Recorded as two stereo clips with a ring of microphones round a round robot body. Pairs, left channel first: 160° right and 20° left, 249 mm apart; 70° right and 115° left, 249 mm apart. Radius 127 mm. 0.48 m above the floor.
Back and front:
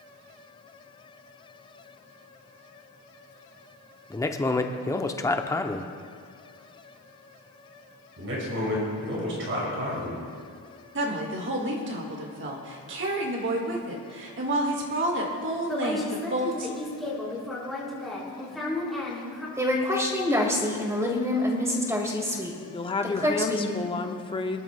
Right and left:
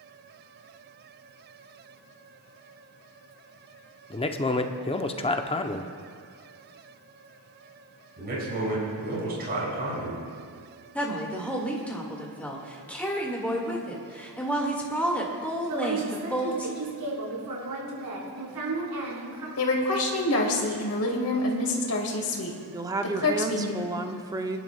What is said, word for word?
The next moment, he almost tried upon me. The next moment, he almost tried upon me. Suddenly, the whole leaf toppled and fell, carrying the boy with it. And while he sprawled at full length with bolts, before going to bed, and found Anne. They were questioning Darcy in the living room of Missus Darcy's suite. You'll have the your hands full, I'm afraid.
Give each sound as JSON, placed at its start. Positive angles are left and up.
{"t": 4.1, "sound": "a man speaking", "azimuth_deg": -95, "distance_m": 0.8}
{"t": 8.2, "sound": "a man speaking", "azimuth_deg": 60, "distance_m": 5.0}
{"t": 10.9, "sound": "a woman speaking", "azimuth_deg": 15, "distance_m": 1.7}
{"t": 15.7, "sound": "a woman speaking", "azimuth_deg": 115, "distance_m": 5.0}
{"t": 19.6, "sound": "a woman speaking", "azimuth_deg": -55, "distance_m": 2.0}
{"t": 22.7, "sound": "a woman speaking", "azimuth_deg": 165, "distance_m": 0.8}